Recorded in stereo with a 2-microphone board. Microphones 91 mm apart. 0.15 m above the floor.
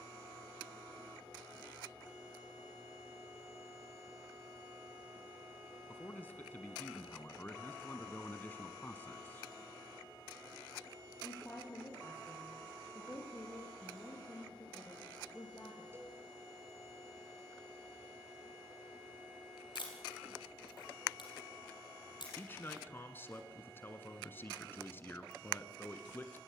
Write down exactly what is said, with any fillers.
Before it is fit to be eaten, however, it has to undergo an additional process. In five minutes afterwards, the whole table and one thing together will flatten. Each night Tom slept with a telephone receiver to his ear, but though he clicked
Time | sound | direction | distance
5.9 | a man speaking | 20° left (ahead or behind) | 1.2 m
11.2 | a woman speaking | 25° left (ahead or behind) | 3.5 m
15.9 | a cowbell | 30° right (ahead or behind) | 1.7 m
19.8 | a camera shutter | 55° left (ahead or behind) | 5.5 m
22.4 | a man speaking | 25° left (ahead or behind) | 1.5 m